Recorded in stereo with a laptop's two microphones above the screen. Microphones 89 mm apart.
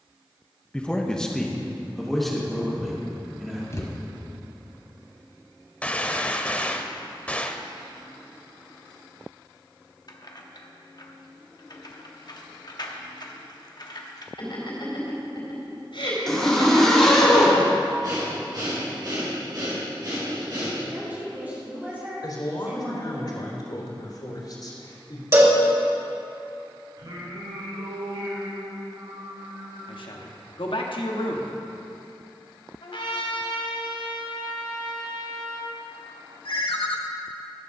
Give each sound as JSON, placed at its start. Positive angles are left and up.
{"t": 0.7, "sound": "a man speaking", "side_deg": 10, "distance_m": 0.8}
{"t": 3.7, "sound": "a thud", "side_deg": 30, "distance_m": 1.2}
{"t": 5.8, "sound": "a gunshot", "side_deg": 15, "distance_m": 0.7}
{"t": 10.1, "sound": "keys jangling", "side_deg": 50, "distance_m": 0.9}
{"t": 14.4, "sound": "laughter", "side_deg": 65, "distance_m": 4.0}
{"t": 16.3, "sound": "a zipper", "side_deg": 5, "distance_m": 1.8}
{"t": 18.0, "sound": "breathing", "side_deg": -55, "distance_m": 4.5}
{"t": 20.9, "sound": "a woman speaking", "side_deg": -20, "distance_m": 3.0}
{"t": 22.2, "sound": "a man speaking", "side_deg": 50, "distance_m": 3.5}
{"t": 25.3, "sound": "a cowbell", "side_deg": -30, "distance_m": 2.0}
{"t": 27.0, "sound": "singing", "side_deg": -60, "distance_m": 3.5}
{"t": 29.9, "sound": "a man speaking", "side_deg": 70, "distance_m": 1.2}
{"t": 32.8, "sound": "a trumpet", "side_deg": 75, "distance_m": 1.6}
{"t": 36.5, "sound": "a ringtone", "side_deg": 65, "distance_m": 1.0}